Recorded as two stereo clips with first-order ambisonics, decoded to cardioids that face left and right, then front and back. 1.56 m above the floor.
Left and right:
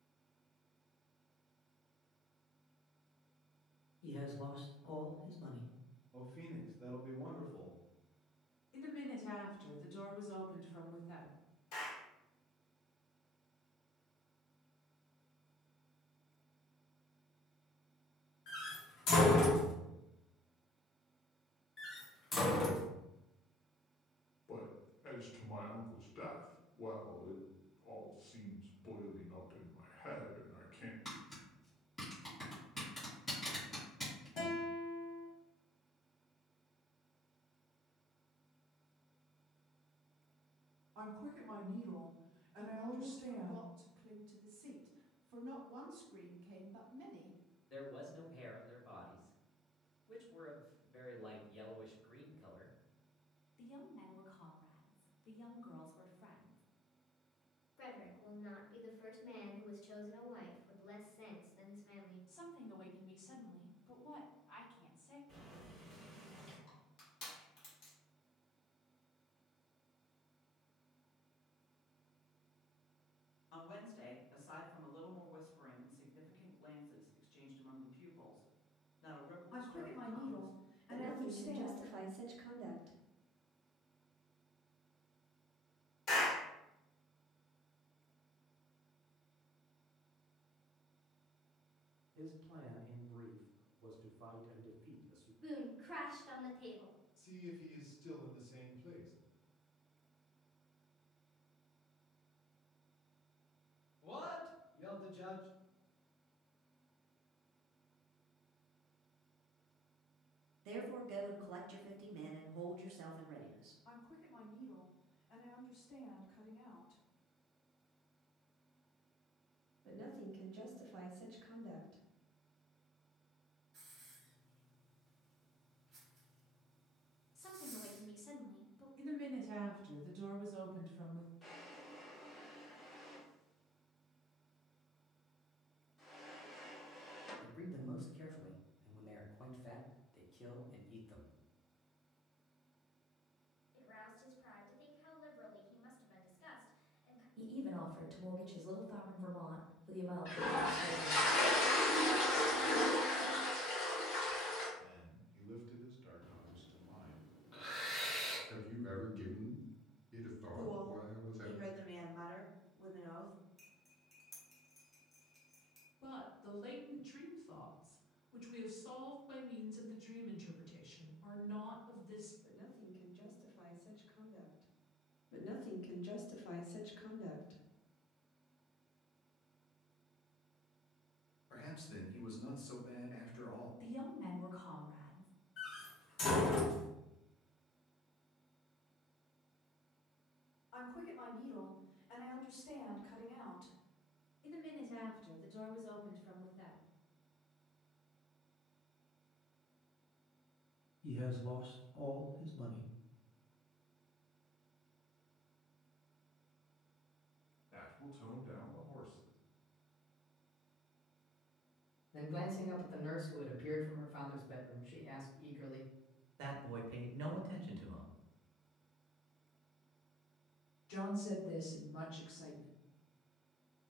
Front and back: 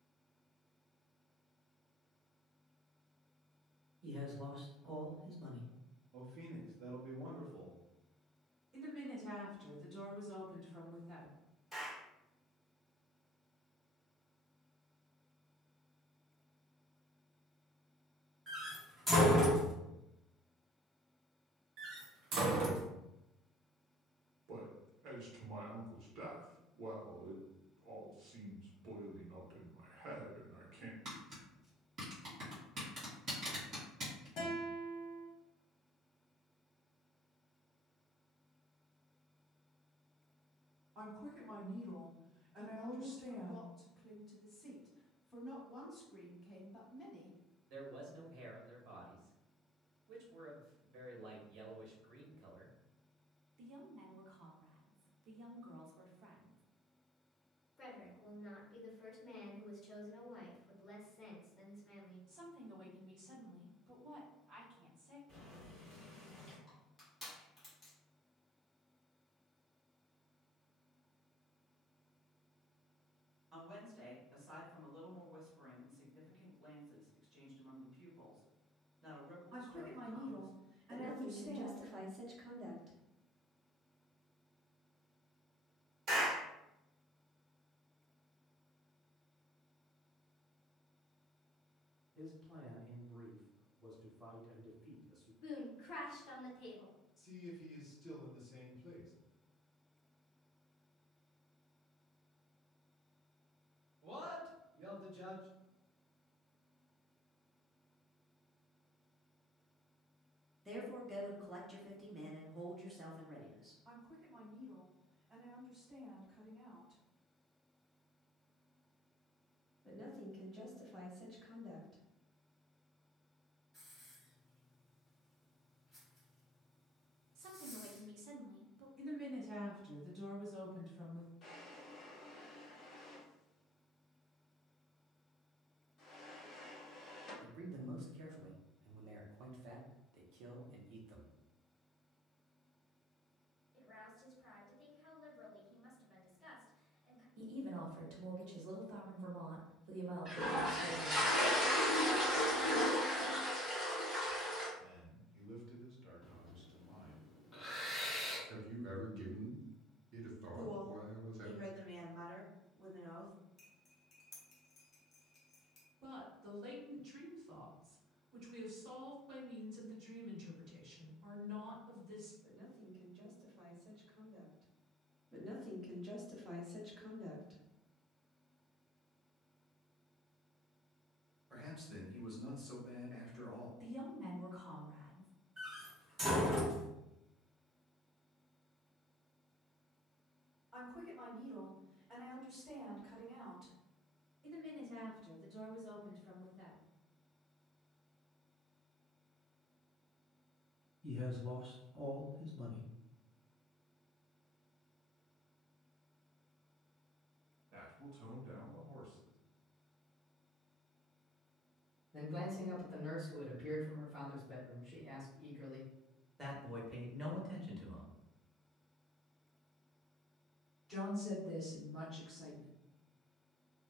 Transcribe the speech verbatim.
He has lost all his money. Oh, Phoenix, that'll be wonderful. In the minute after, the door was opened from without. But as to my uncle's death, well, it all seems boiling up in my head, and I can't... I'm quick at my needle, and I understand. I forgot to cling to the seat, for not one scream came, but many. There was no hair on their bodies, which were of very light yellowish-green color. The young men were comrades. The young girls were friends. Frederick will not be the first man who has chosen a wife with less sense than his family. Something awakened me suddenly, but what? I can't say. On Wednesday, aside from a little more whispering and significant glances exchanged among the pupils, not a ripple of quick at my needle, and nothing should justify such conduct. His plan, in brief, was to fight and defeat a super... Boone crashed on the table. See if he is still in the same place. What? Yelled the judge. Therefore go and collect your fifty men and hold yourself in readiness. I'm quick at my needle, and I understand cutting out. But nothing can justify such conduct. Something awakened me suddenly, but... In the minute after, the door was opened from within. They breed them most carefully, and when they are quite fat, they kill and eat them. It roused his pride to think how liberally he must have been discussed, and he even offered to mortgage his little farm in Vermont for the amount of... Then he lifted his dark eyes to mine. Have you ever given it a thought cool. Why I was He heard the man mutter with an oath. But the latent dream thoughts, which we have solved by means of the dream interpretation, are not of this... But nothing can justify such conduct. But nothing can justify such conduct. Perhaps then he was not so bad after all. The young men were comrades. I'm quick at my needle, and I understand cutting out. In the minute after, the door was opened from without. He has lost all his money. That will tone down the horses. Then glancing up at the nurse who had appeared from her father's bedroom, she asked eagerly, That boy paid no attention to him. John said this in much excitement.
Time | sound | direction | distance
4.0 | a man speaking | 105° left | 1.1 m
6.1 | a man speaking | 170° right | 0.6 m
8.7 | a woman speaking | 115° left | 1.5 m
11.7 | a clap | 100° left | 1.1 m
18.5 | a door slam | 105° left | 1.1 m
21.8 | a door slam | 155° left | 0.5 m
24.5 | a man speaking | 145° left | 0.9 m
31.1 | tapping | 160° left | 1.7 m
34.4 | a guitar | 40° left | 0.8 m
41.0 | a woman speaking | 125° right | 1.0 m
42.6 | a woman speaking | 80° right | 0.9 m
47.7 | a man speaking | 150° left | 1.1 m
53.6 | a woman speaking | 135° left | 0.6 m
57.8 | a woman speaking | 70° left | 0.9 m
62.3 | a woman speaking | 135° left | 1.1 m
65.3 | boiling | 150° right | 1.1 m
66.7 | crushing | 80° left | 1.5 m
73.5 | a woman speaking | 110° left | 1.1 m
79.5 | a woman speaking | 145° left | 1.7 m
80.9 | a woman speaking | 120° right | 0.6 m
86.1 | a clap | 140° left | 1.4 m
92.2 | a man speaking | 95° right | 1.0 m
95.4 | a woman speaking | 10° right | 1.0 m
97.2 | a man speaking | 80° left | 1.0 m
104.0 | a man speaking | 125° left | 1.2 m
110.7 | a woman speaking | 100° right | 0.5 m
113.8 | a woman speaking | 120° left | 1.5 m
119.8 | a woman speaking | 115° right | 1.0 m
123.7 | a hiss | 110° right | 1.2 m
127.3 | a woman speaking | 160° left | 0.6 m
129.0 | a woman speaking | 110° right | 1.2 m
131.4 | a drawer | 20° left | 0.9 m
137.4 | a man speaking | 155° left | 0.6 m
143.7 | a woman speaking | 85° left | 1.2 m
147.4 | a woman speaking | 170° right | 0.9 m
150.2 | a toilet flushing | 100° left | 1.3 m
154.8 | a man speaking | 125° right | 0.9 m
156.2 | breathing | 75° left | 1.0 m
158.5 | a man speaking | 170° right | 0.7 m
160.5 | a woman speaking | 145° left | 1.5 m
163.6 | cutlery clinking | 10° left | 0.6 m
166.0 | a woman speaking | 130° left | 1.3 m
172.4 | a woman speaking | 135° left | 1.5 m
175.3 | a woman speaking | 110° left | 0.7 m
181.5 | a man speaking | 95° left | 1.0 m
183.8 | a woman speaking | 90° left | 1.6 m
185.6 | a door slam | 110° left | 1.4 m
190.7 | a woman speaking | 95° left | 1.6 m
194.4 | a woman speaking | 115° left | 1.5 m
201.0 | a man speaking | 90° left | 1.7 m
207.7 | a man speaking | 155° left | 1.3 m
212.1 | a man speaking | 85° left | 1.0 m
216.4 | a man speaking | 100° right | 0.7 m
220.9 | a woman speaking | 85° left | 0.8 m